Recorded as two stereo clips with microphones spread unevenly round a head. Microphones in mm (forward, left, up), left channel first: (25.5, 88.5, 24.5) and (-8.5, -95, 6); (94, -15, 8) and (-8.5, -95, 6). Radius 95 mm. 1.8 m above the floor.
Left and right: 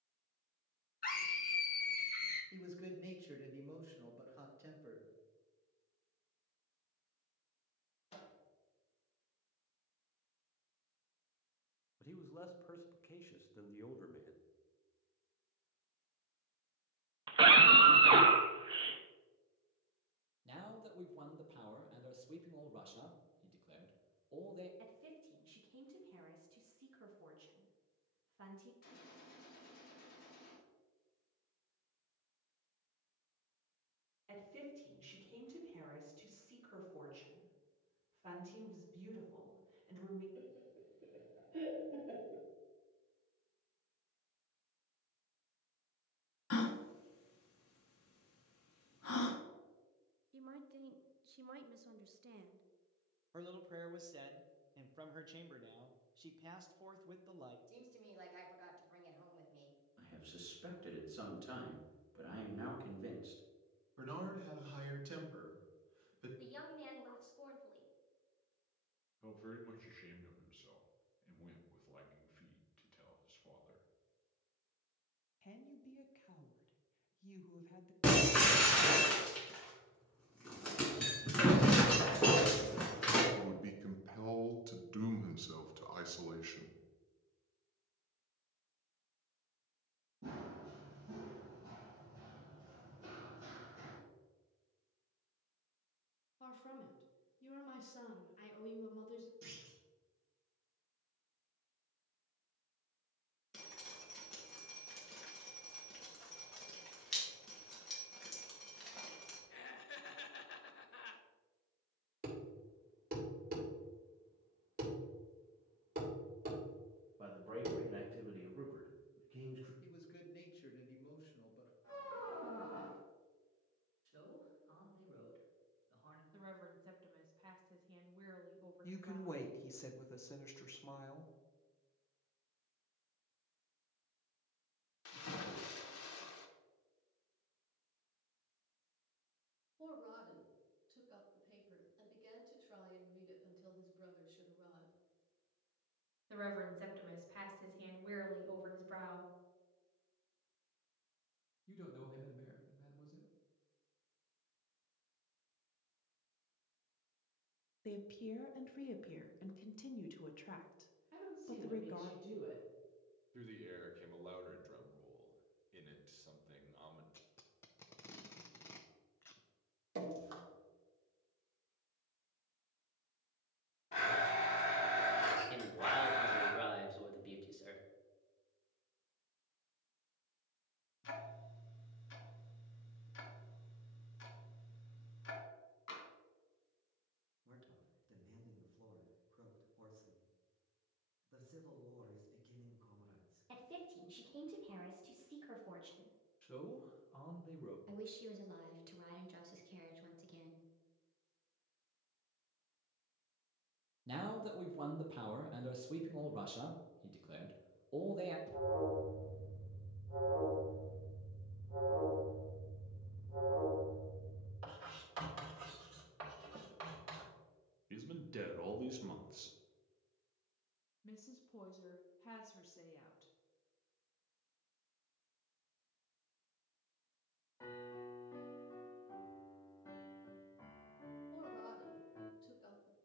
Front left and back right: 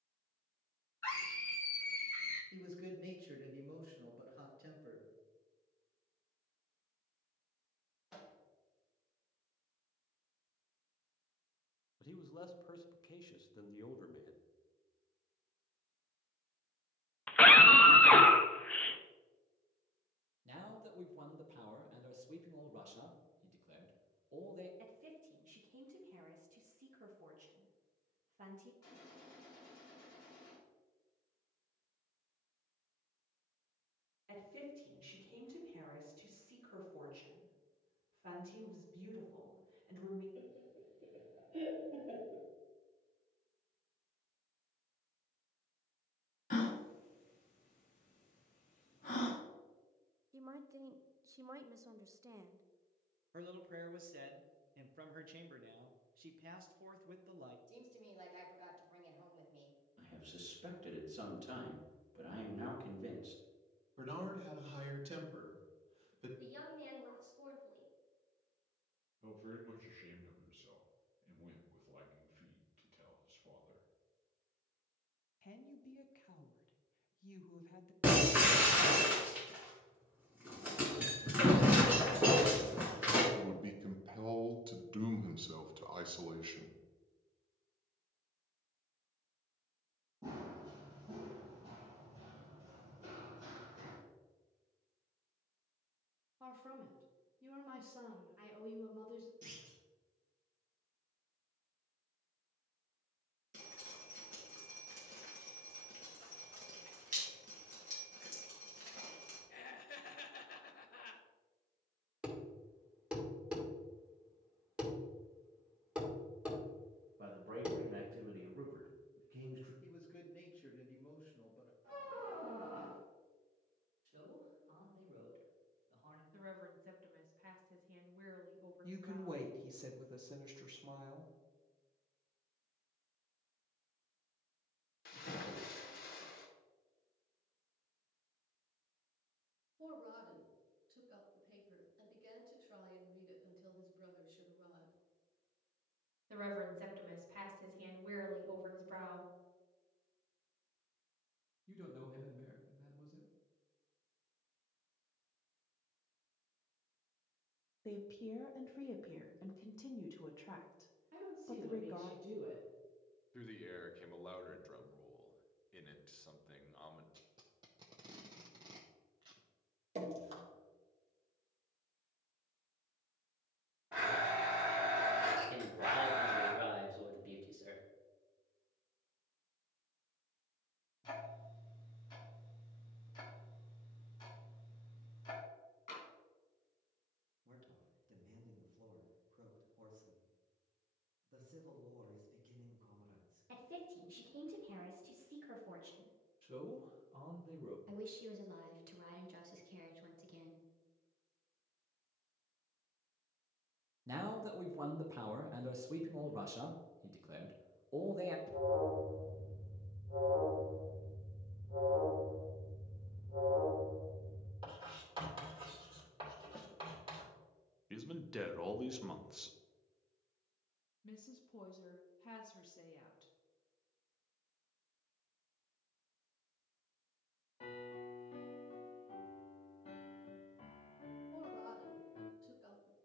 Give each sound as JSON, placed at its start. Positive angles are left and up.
{"t": 1.0, "sound": "a scream", "azimuth_deg": 110, "distance_m": 1.1}
{"t": 2.5, "sound": "a man speaking", "azimuth_deg": 180, "distance_m": 1.4}
{"t": 8.1, "sound": "a microwave", "azimuth_deg": 130, "distance_m": 1.5}
{"t": 12.0, "sound": "a man speaking", "azimuth_deg": 25, "distance_m": 0.6}
{"t": 17.3, "sound": "a scream", "azimuth_deg": -35, "distance_m": 0.7}
{"t": 20.4, "sound": "a man speaking", "azimuth_deg": -160, "distance_m": 1.1}
{"t": 24.8, "sound": "a woman speaking", "azimuth_deg": -120, "distance_m": 1.2}
{"t": 28.8, "sound": "a gunshot", "azimuth_deg": 105, "distance_m": 1.5}
{"t": 34.3, "sound": "a woman speaking", "azimuth_deg": -160, "distance_m": 3.0}
{"t": 40.4, "sound": "laughter", "azimuth_deg": -125, "distance_m": 3.5}
{"t": 46.5, "sound": "a gasp", "azimuth_deg": 90, "distance_m": 0.9}
{"t": 50.3, "sound": "a woman speaking", "azimuth_deg": -85, "distance_m": 0.6}
{"t": 53.3, "sound": "a man speaking", "azimuth_deg": -170, "distance_m": 0.6}
{"t": 57.7, "sound": "a woman speaking", "azimuth_deg": -120, "distance_m": 3.0}
{"t": 60.0, "sound": "a man speaking", "azimuth_deg": -120, "distance_m": 2.5}
{"t": 64.0, "sound": "a man speaking", "azimuth_deg": -105, "distance_m": 2.0}
{"t": 66.4, "sound": "a woman speaking", "azimuth_deg": 165, "distance_m": 2.5}
{"t": 69.2, "sound": "a man speaking", "azimuth_deg": 165, "distance_m": 1.6}
{"t": 75.4, "sound": "a woman speaking", "azimuth_deg": 30, "distance_m": 0.9}
{"t": 78.0, "sound": "breaking glass", "azimuth_deg": 150, "distance_m": 1.9}
{"t": 83.3, "sound": "a man speaking", "azimuth_deg": -95, "distance_m": 1.1}
{"t": 90.2, "sound": "running footsteps", "azimuth_deg": -90, "distance_m": 2.5}
{"t": 96.4, "sound": "a woman speaking", "azimuth_deg": 135, "distance_m": 1.6}
{"t": 99.4, "sound": "a clunk", "azimuth_deg": -120, "distance_m": 2.5}
{"t": 103.5, "sound": "dripping", "azimuth_deg": 170, "distance_m": 2.0}
{"t": 109.5, "sound": "laughter", "azimuth_deg": 60, "distance_m": 1.0}
{"t": 112.2, "sound": "a thud", "azimuth_deg": -60, "distance_m": 2.0}
{"t": 117.2, "sound": "a man speaking", "azimuth_deg": -165, "distance_m": 1.4}
{"t": 119.8, "sound": "a man speaking", "azimuth_deg": 120, "distance_m": 1.3}
{"t": 121.8, "sound": "a squeak", "azimuth_deg": 145, "distance_m": 3.5}
{"t": 124.0, "sound": "a man speaking", "azimuth_deg": -125, "distance_m": 3.0}
{"t": 126.3, "sound": "a woman speaking", "azimuth_deg": -170, "distance_m": 1.4}
{"t": 128.8, "sound": "a woman speaking", "azimuth_deg": 150, "distance_m": 0.8}
{"t": 135.1, "sound": "a splash", "azimuth_deg": 75, "distance_m": 1.0}
{"t": 139.8, "sound": "a woman speaking", "azimuth_deg": -170, "distance_m": 2.5}
{"t": 146.3, "sound": "a woman speaking", "azimuth_deg": -135, "distance_m": 2.5}
{"t": 151.7, "sound": "a man speaking", "azimuth_deg": 145, "distance_m": 1.3}
{"t": 157.8, "sound": "a woman speaking", "azimuth_deg": 105, "distance_m": 0.7}
{"t": 161.1, "sound": "a woman speaking", "azimuth_deg": -150, "distance_m": 1.4}
{"t": 163.3, "sound": "a man speaking", "azimuth_deg": -45, "distance_m": 1.1}
{"t": 167.1, "sound": "tape being pulled", "azimuth_deg": 155, "distance_m": 0.5}
{"t": 169.9, "sound": "dripping", "azimuth_deg": -110, "distance_m": 1.5}
{"t": 173.9, "sound": "a blender", "azimuth_deg": 135, "distance_m": 3.0}
{"t": 175.5, "sound": "a man speaking", "azimuth_deg": 165, "distance_m": 1.7}
{"t": 181.0, "sound": "ticking", "azimuth_deg": 110, "distance_m": 1.3}
{"t": 185.9, "sound": "tapping", "azimuth_deg": 80, "distance_m": 1.7}
{"t": 187.4, "sound": "a man speaking", "azimuth_deg": -130, "distance_m": 2.0}
{"t": 193.5, "sound": "a woman speaking", "azimuth_deg": -165, "distance_m": 1.2}
{"t": 196.4, "sound": "a man speaking", "azimuth_deg": 160, "distance_m": 1.2}
{"t": 197.9, "sound": "a woman speaking", "azimuth_deg": -150, "distance_m": 1.3}
{"t": 204.1, "sound": "a man speaking", "azimuth_deg": -125, "distance_m": 0.6}
{"t": 208.5, "sound": "an alarm", "azimuth_deg": -135, "distance_m": 3.0}
{"t": 214.6, "sound": "writing", "azimuth_deg": -100, "distance_m": 2.5}
{"t": 216.6, "sound": "a snare drum", "azimuth_deg": -50, "distance_m": 1.1}
{"t": 217.9, "sound": "a man speaking", "azimuth_deg": -55, "distance_m": 0.8}
{"t": 221.0, "sound": "a woman speaking", "azimuth_deg": 25, "distance_m": 0.6}
{"t": 227.6, "sound": "a piano", "azimuth_deg": 10, "distance_m": 0.6}
{"t": 231.3, "sound": "a woman speaking", "azimuth_deg": 145, "distance_m": 2.5}